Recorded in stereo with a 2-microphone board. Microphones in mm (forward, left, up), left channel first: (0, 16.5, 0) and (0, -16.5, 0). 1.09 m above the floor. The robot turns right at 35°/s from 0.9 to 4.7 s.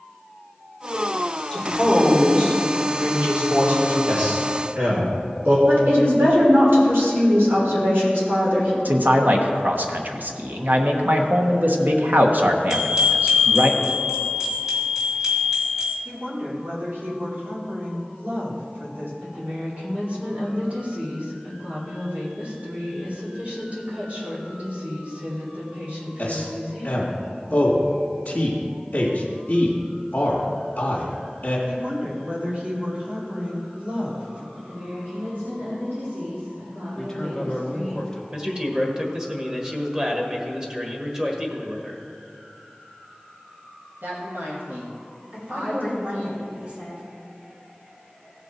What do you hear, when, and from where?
1.5 s a woman speaking: 175° left, 3 m; by 4.0 s 100° right, 3 m
4.1 s a man speaking: 55° right (ahead or behind), 2.5 m; by 5.6 s 75° right (ahead or behind), 2.5 m
5.7 s a woman speaking: 85° right, 4 m
8.8 s a man speaking: 60° right (ahead or behind), 1.1 m
12.7 s a bell: 15° right (ahead or behind), 2.5 m
16.1 s a woman speaking: 65° right (ahead or behind), 3 m
19.2 s a woman speaking: 45° right (ahead or behind), 3.5 m
26.2 s a man speaking: 45° left (ahead or behind), 1.7 m
31.7 s a woman speaking: 35° right (ahead or behind), 2.5 m
34.5 s a woman speaking: 70° right (ahead or behind), 2.5 m
37.0 s a man speaking: 20° left (ahead or behind), 1.5 m
38.3 s a man speaking: 25° right (ahead or behind), 1.5 m
44.0 s a woman speaking: 70° right (ahead or behind), 1.8 m
45.3 s a woman speaking: 35° right (ahead or behind), 3.5 m